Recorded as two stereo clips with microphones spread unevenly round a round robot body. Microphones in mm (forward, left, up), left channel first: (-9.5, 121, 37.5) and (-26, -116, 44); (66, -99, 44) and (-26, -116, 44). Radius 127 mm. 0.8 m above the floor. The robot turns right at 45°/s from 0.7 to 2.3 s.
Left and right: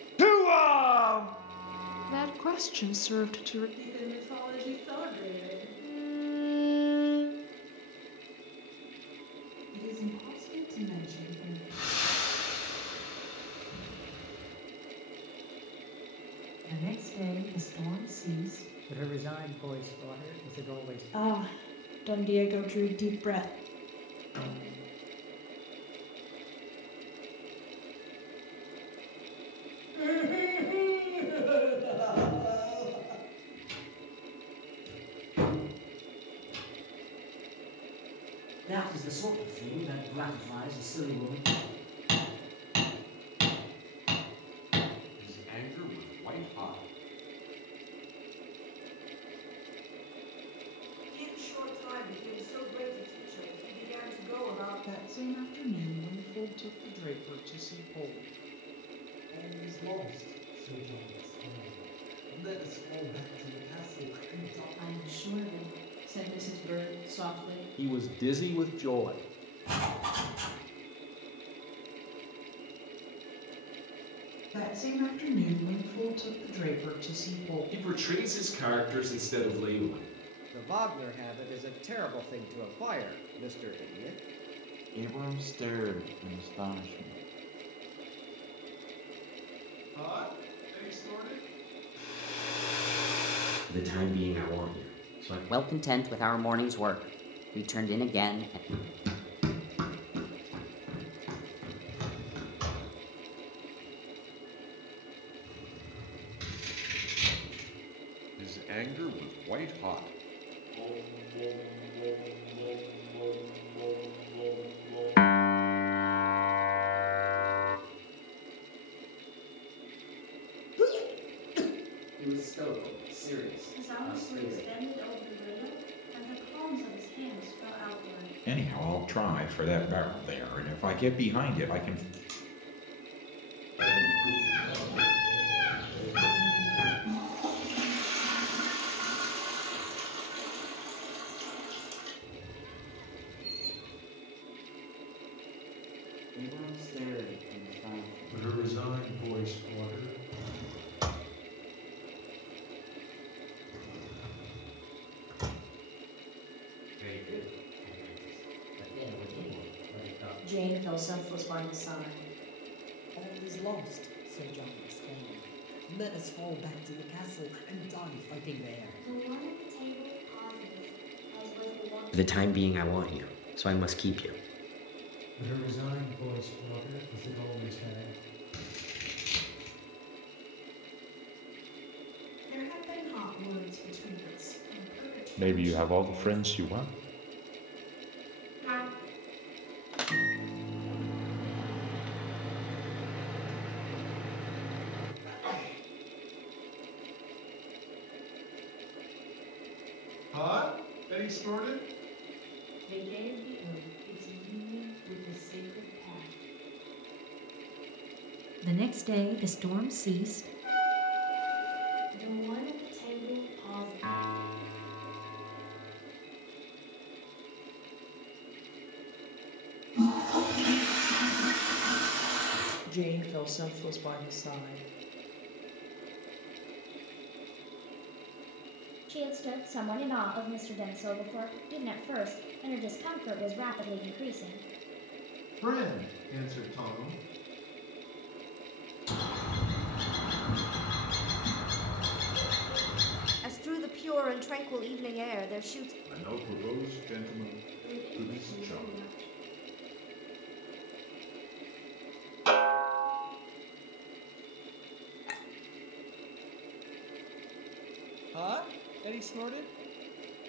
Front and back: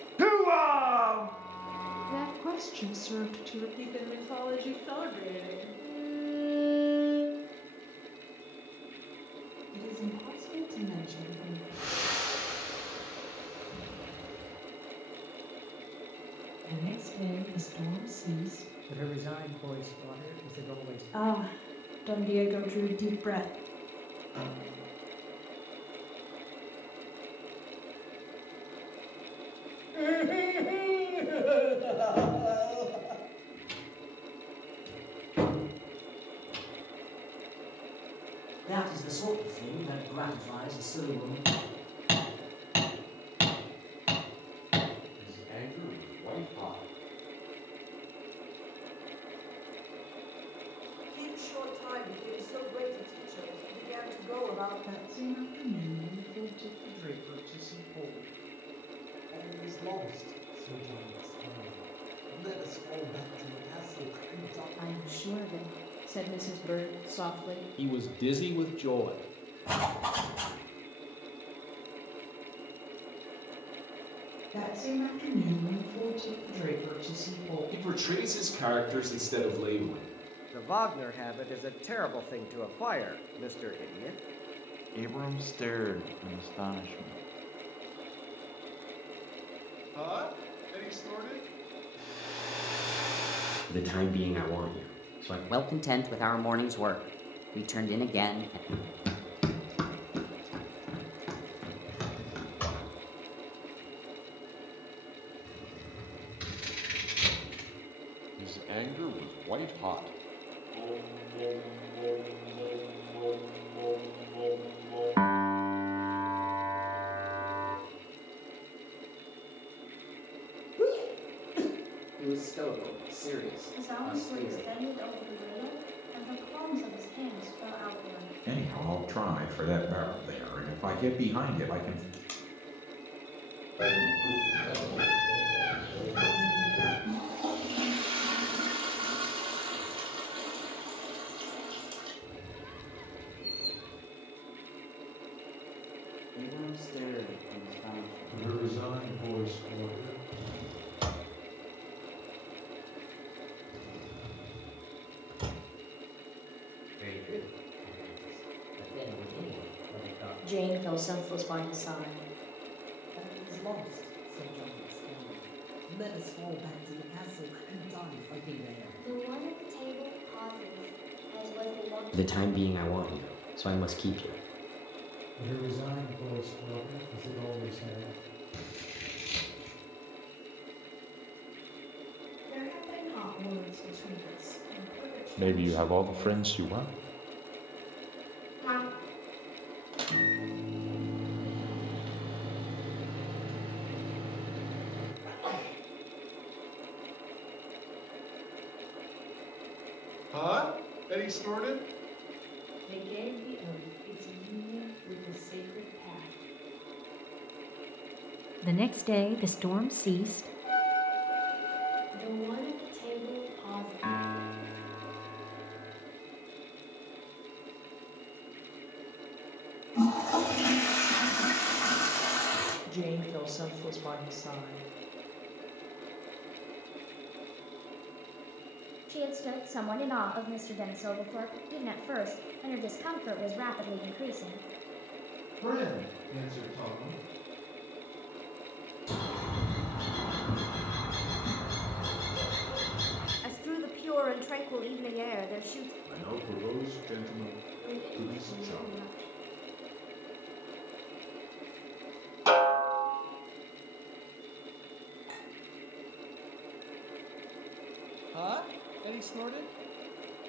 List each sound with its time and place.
0.2 s a shout: 130° left, 0.8 m; by 1.3 s 155° left, 0.8 m
2.1 s a woman speaking: 90° left, 0.6 m; by 3.7 s 100° left, 0.6 m
3.8 s a woman speaking: 65° right, 2.5 m
5.8 s a violin: 65° left, 2.5 m
9.7 s a woman speaking: 95° right, 5.5 m
11.7 s breathing: 90° left, 4.5 m
16.6 s a woman speaking: 175° right, 1.8 m
18.9 s a man speaking: 165° right, 1.0 m
21.1 s a woman speaking: 55° left, 1.1 m
24.4 s a snare drum: 125° left, 2 m
29.9 s laughter: 70° right, 3.5 m
32.2 s a cupboard door: 95° right, 5.5 m
38.7 s a man speaking: 40° right, 2.5 m
41.5 s hammering: 100° right, 4 m
45.2 s a man speaking: 75° left, 2.5 m
51.1 s a woman speaking: 110° right, 5 m
54.9 s a woman speaking: 135° left, 1.1 m
59.3 s a man speaking: 115° right, 5 m
64.8 s a woman speaking: 55° right, 1.2 m
67.8 s a man speaking: 10° left, 0.7 m
69.7 s a zipper: 105° right, 5.5 m
74.5 s a woman speaking: 70° left, 3.5 m
77.7 s a man speaking: 125° right, 3 m
80.5 s a man speaking: 50° right, 0.9 m
85.0 s a man speaking: 50° right, 0.9 m
90.0 s a woman speaking: 90° right, 2.5 m
92.0 s a hair dryer: 100° left, 4.5 m
93.7 s a man speaking: 60° right, 1.5 m
95.5 s a man speaking: 25° left, 0.6 m
98.7 s running footsteps: 50° right, 0.9 m; by 102.9 s 85° right, 3.5 m
101.9 s a drawer: 60° right, 3 m
106.4 s scissors: 95° right, 5.5 m
108.4 s a man speaking: 145° right, 1.0 m
110.7 s singing: 85° right, 4.5 m
115.2 s a piano: 135° left, 0.6 m
120.8 s a shout: 80° left, 1.2 m
122.2 s a man speaking: 75° right, 2 m
123.7 s a woman speaking: 110° right, 6 m
128.5 s a man speaking: 135° left, 1.3 m
132.1 s tape being pulled: 60° right, 2.5 m
133.8 s a scream: 75° left, 3 m
137.0 s a toilet flushing: 160° right, 1.9 m
142.2 s a squeak: 120° right, 0.5 m
146.3 s a man speaking: 25° right, 1.2 m
148.3 s a man speaking: 60° left, 3.5 m
150.3 s a drawer: 165° right, 0.6 m
157.0 s a man speaking: 100° right, 3.5 m
160.4 s a woman speaking: 70° right, 2.5 m
163.2 s a man speaking: 125° left, 1.2 m
169.0 s a woman speaking: 90° right, 4.5 m
172.1 s a man speaking: 50° left, 0.8 m
175.4 s a man speaking: 105° left, 4.5 m
178.5 s scissors: 45° left, 2.5 m
182.5 s a woman speaking: 80° left, 4.5 m
185.4 s a man speaking: 155° right, 0.7 m
188.6 s a trumpet: 40° right, 1.9 m
189.9 s a microwave: straight behind, 0.9 m
195.2 s a sneeze: 135° right, 3 m
200.3 s a woman speaking: 85° right, 2.5 m
202.9 s a woman speaking: 100° right, 4 m
208.6 s a woman speaking: 65° right, 0.7 m
210.6 s a trumpet: 55° left, 3 m
212.1 s a woman speaking: 95° right, 5 m
214.0 s a piano: 60° right, 3 m
219.9 s a toilet flushing: 55° right, 2.5 m
222.9 s a woman speaking: 95° left, 1.0 m
229.1 s a woman speaking: 135° right, 1.0 m
235.6 s a man speaking: 70° left, 3.5 m
239.1 s a bird: 70° left, 2.0 m
243.4 s a woman speaking: straight ahead, 0.8 m
246.1 s a man speaking: 140° right, 1.4 m
247.8 s a woman speaking: 110° right, 4 m
252.5 s a snare drum: 115° right, 6 m
255.3 s a clink: 135° left, 0.9 m
258.3 s a woman speaking: 160° right, 0.7 m